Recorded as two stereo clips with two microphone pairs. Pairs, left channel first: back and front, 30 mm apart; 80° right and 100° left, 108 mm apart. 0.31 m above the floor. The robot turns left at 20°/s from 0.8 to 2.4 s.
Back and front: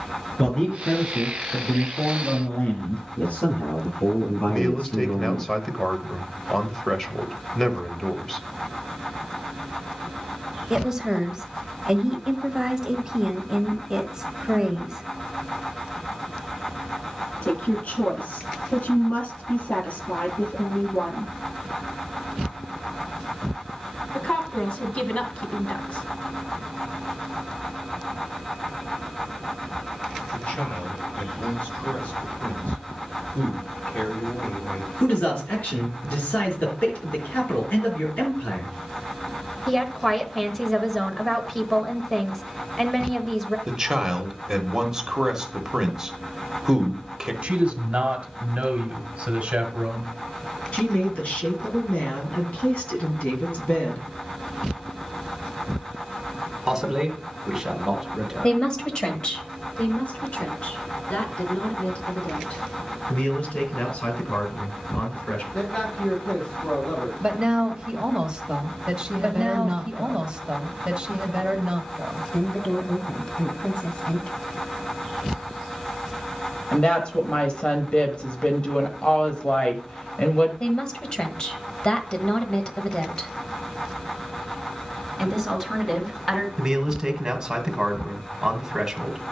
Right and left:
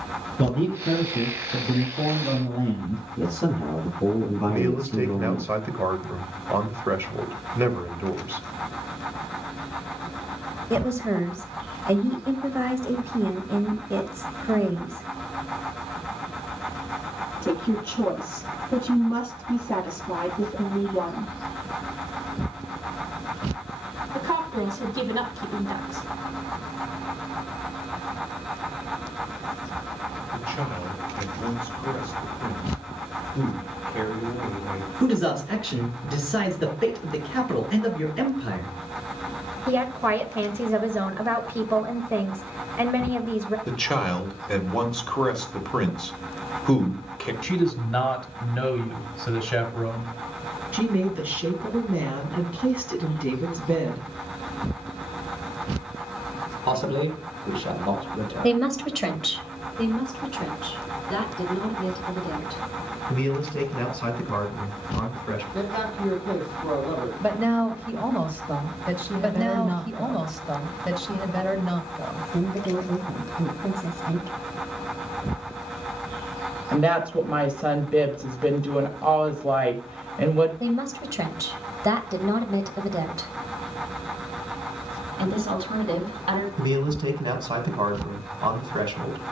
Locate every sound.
0.4 s a man speaking: 120° right, 4.5 m; by 3.0 s 150° right, 4.5 m
3.2 s a man speaking: 160° right, 7 m
4.5 s a man speaking: 125° left, 1.1 m
10.7 s a woman speaking: 50° left, 1.3 m
17.4 s a woman speaking: 155° right, 6 m
24.1 s a woman speaking: 150° left, 2 m
30.3 s a man speaking: straight behind, 5 m
35.0 s a man speaking: 175° right, 4 m
39.7 s a woman speaking: 100° left, 1.0 m
43.7 s a man speaking: 5° right, 1.2 m
47.4 s a man speaking: 5° right, 1.7 m
50.7 s a woman speaking: 170° left, 2.5 m
56.6 s a man speaking: 80° left, 2 m
58.4 s a woman speaking: 170° right, 1.5 m
59.8 s a woman speaking: 165° right, 4 m
63.1 s a man speaking: 160° right, 3 m
65.5 s a man speaking: straight behind, 3.5 m
67.2 s a woman speaking: 35° left, 1.4 m
69.2 s a woman speaking: 15° left, 1.1 m
72.3 s a woman speaking: 145° left, 1.6 m
76.7 s a woman speaking: 170° left, 1.2 m
80.6 s a woman speaking: 140° left, 1.3 m
85.2 s a woman speaking: 95° left, 2.5 m
86.6 s a man speaking: 65° left, 1.9 m